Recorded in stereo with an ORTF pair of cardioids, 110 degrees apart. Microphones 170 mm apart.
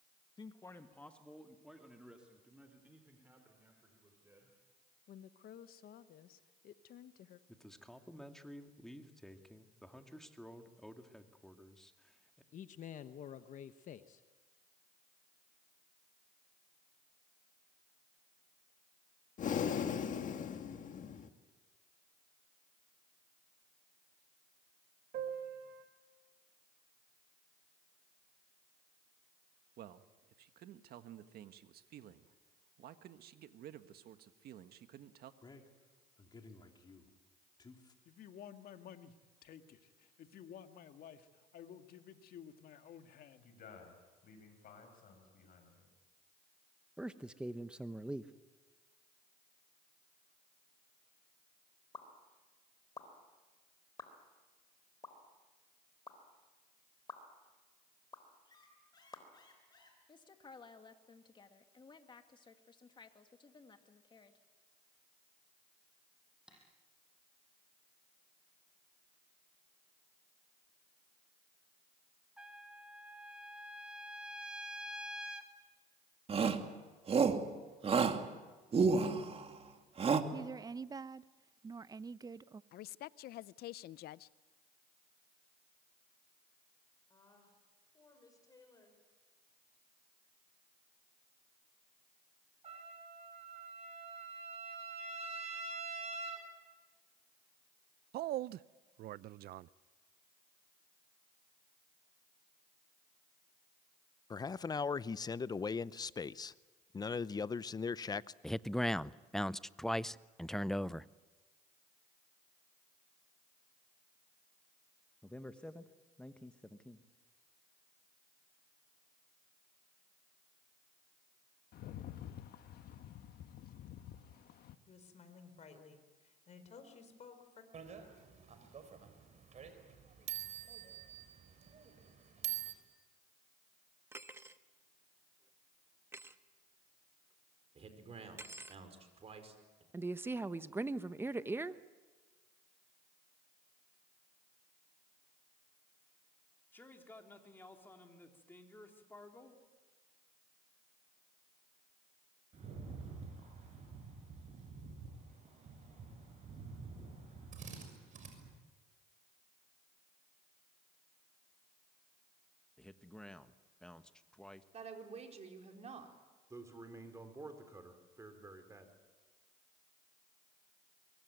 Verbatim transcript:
It seemed quite impossible and quite uninteresting to imagine anything happening after he was dead. When the crow saw this, it turned to her. With this complimentary leave-taking, the hunter strode out of headquarters. Each man wore a grave face. Well, if she couldn't tell him the things she was feeling, why couldn't she get rid of the sorts of feelings she couldn't tell? Greg, I'm getting like you. Too f- If you want my money, take it. If you want my life, I will give it to you with my own hand. He died, leaving five sons behind him. First, this gave him some relief. Mister Carlyle left them together and went back to search for some trifles which had been left in the carriage. Neither any bad nor any good. Or I respect your hesitation, Judge. Hold! Roared Little John. For half an hour, he sent it away into space. None of the others in their shacks hit the ground, bounced twice, and turned over. November seventh, nineteen seventeen. He was smiling brightly, and until she spoke for... Wanna do it? Oh, go for it, man. Ready? Hit the ground, bounced twice. And do you see how he's grinning from ear to ear? Sure he's got nothing else on him that's dangerous, Spargo? Hit the ground, bounced twice. That I would wager you have not. Those who remained on board the cutter fared very badly.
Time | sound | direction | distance
0.4 | a man speaking | 25° left | 1.3 m
5.1 | a woman speaking | 65° left | 1.5 m
7.5 | a man speaking | 5° left | 2 m
12.5 | a man speaking | 50° left | 1.0 m
19.4 | breathing | 50° left | 1.7 m
25.1 | a piano | 65° right | 3 m
29.8 | a man speaking | 65° right | 1.6 m
35.4 | a man speaking | 25° left | 3 m
38.0 | a man speaking | 60° left | 2.0 m
43.4 | a man speaking | 55° left | 8.5 m
47.0 | a man speaking | 5° right | 0.9 m
51.9 | a pop | 25° left | 4 m
58.5 | a squeak | 25° left | 9 m
60.1 | a woman speaking | 30° left | 2 m
66.5 | tapping | 5° right | 8.5 m
72.4 | a trumpet | 5° right | 3.5 m
76.3 | a shout | 35° right | 2.5 m
80.3 | a woman speaking | 20° right | 0.7 m
82.7 | a woman speaking | 70° left | 0.7 m
87.1 | a woman speaking | 20° left | 5.5 m
92.6 | a trumpet | 40° right | 5.5 m
98.1 | a man speaking | 65° right | 0.5 m
104.3 | a man speaking | 25° left | 0.7 m
108.4 | a man speaking | 5° left | 0.5 m
115.2 | a man speaking | 5° left | 1.2 m
121.7 | a rattle | 65° left | 1.2 m
124.9 | a woman speaking | 45° left | 4 m
127.7 | a bicycle bell | 45° right | 4 m
134.1 | cutlery clinking | 15° right | 1.0 m
137.8 | a man speaking | 35° right | 5 m
139.9 | a woman speaking | 15° right | 1.0 m
146.7 | a man speaking | 10° left | 3.5 m
152.5 | a rattle | 40° right | 8.5 m
157.5 | a drill | 45° right | 6.5 m
162.8 | a man speaking | 5° left | 1.3 m
164.7 | a woman speaking | 40° right | 4.5 m
166.5 | a man speaking | 15° right | 4 m